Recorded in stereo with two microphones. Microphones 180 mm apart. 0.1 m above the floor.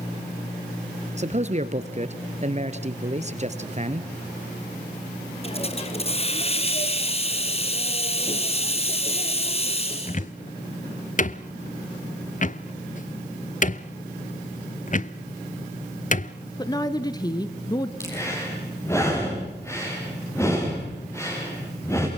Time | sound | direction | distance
1.2 | a man speaking | 40° right (ahead or behind) | 1.6 m
5.4 | a hiss | 35° left (ahead or behind) | 3 m
10.1 | a cupboard door | 45° left (ahead or behind) | 0.7 m
16.6 | a woman speaking | 20° left (ahead or behind) | 1.2 m
18.0 | breathing | 15° left (ahead or behind) | 7.5 m